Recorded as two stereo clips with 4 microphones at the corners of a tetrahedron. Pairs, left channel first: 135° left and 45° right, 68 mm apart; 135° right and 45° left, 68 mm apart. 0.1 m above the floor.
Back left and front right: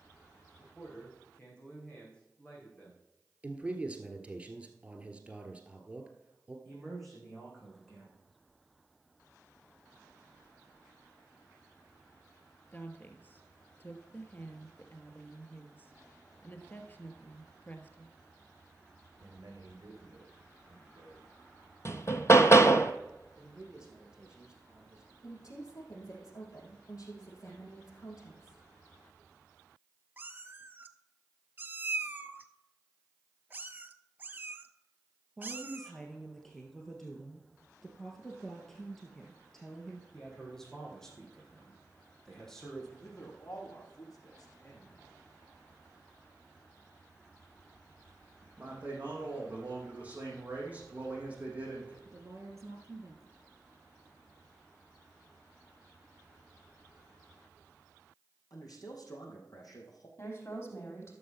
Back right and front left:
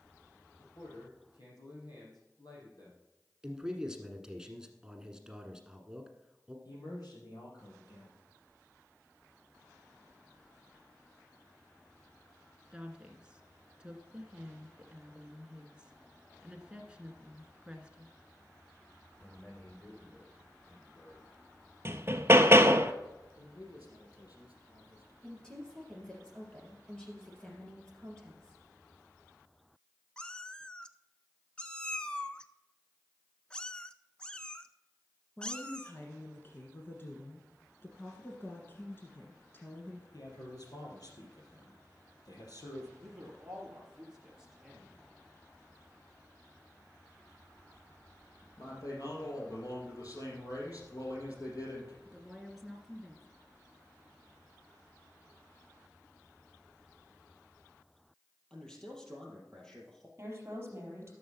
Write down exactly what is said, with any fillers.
The porter, candle in hand, lighted them. In previous meditations on his daughter's outlook, he emerged in the alcove again. Dantes took the hand that Ellie in his and affectionately pressed it. And then he did it. In previous meditations on his... In two seconds it was open, and she was examining its contents. While he was hiding in the cave of Adullam, the prophet of God came to him, telling him he had heard his father speak of him. They have served hither all our footsteps and might they not all belong to the same race, dwelling as they did in... The lawyer was not convinced. Under still stronger pressure, the whole... There's Rosemary.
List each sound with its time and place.
0.6 s a man speaking: 150° right, 5 m
3.4 s a man speaking: 15° right, 1.3 m
6.7 s a man speaking: 135° right, 4.5 m
12.7 s a woman speaking: 105° left, 1.2 m
19.2 s a man speaking: 80° right, 4.5 m
21.9 s hammering: 95° left, 0.7 m
23.4 s a man speaking: 120° right, 4 m
25.2 s a woman speaking: 150° left, 3.5 m
30.2 s a cat meowing: 70° right, 0.6 m
35.4 s a woman speaking: 145° right, 1.6 m
40.1 s a man speaking: 145° right, 3.5 m
43.0 s a man speaking: 125° left, 3.5 m
48.6 s a man speaking: 110° right, 4 m
52.0 s a woman speaking: 45° right, 2.5 m
58.5 s a man speaking: 145° left, 3.5 m
60.2 s a woman speaking: 95° left, 4 m